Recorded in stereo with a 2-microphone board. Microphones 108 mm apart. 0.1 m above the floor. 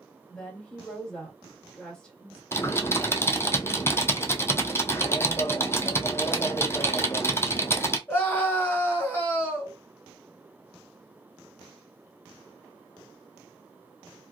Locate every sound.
0.3 s a woman speaking: 5° left (ahead or behind), 2.5 m
2.5 s typing on a keyboard: 25° left (ahead or behind), 0.6 m
8.1 s a scream: 15° left (ahead or behind), 1.1 m